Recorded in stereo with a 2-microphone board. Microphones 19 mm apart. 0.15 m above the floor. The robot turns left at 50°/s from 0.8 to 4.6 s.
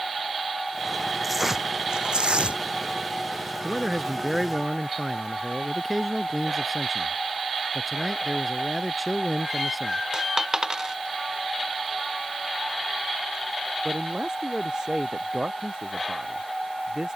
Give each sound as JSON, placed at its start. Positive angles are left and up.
{"t": 1.2, "sound": "tearing paper", "azimuth_deg": -5}
{"t": 3.6, "sound": "a man speaking", "azimuth_deg": 40}
{"t": 10.1, "sound": "a dropped coin", "side_deg": -35}
{"t": 13.8, "sound": "a man speaking", "side_deg": -40}